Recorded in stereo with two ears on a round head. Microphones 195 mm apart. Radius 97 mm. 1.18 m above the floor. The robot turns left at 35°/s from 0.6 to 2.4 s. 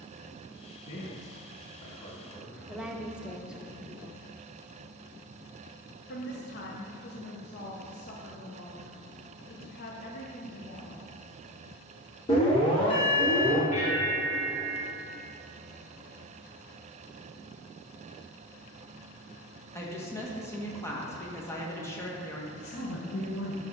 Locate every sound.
0.9 s a man speaking: 65° left, 2 m; by 3.5 s 15° left, 2 m
2.7 s a woman speaking: 5° right (ahead or behind), 0.5 m
6.1 s a woman speaking: 50° left (ahead or behind), 0.7 m
12.3 s an alarm: 25° left (ahead or behind), 1.5 m
13.7 s a bell: 35° left (ahead or behind), 1.1 m
19.8 s a woman speaking: 10° left (ahead or behind), 1.0 m
22.5 s a woman speaking: 65° left (ahead or behind), 1.0 m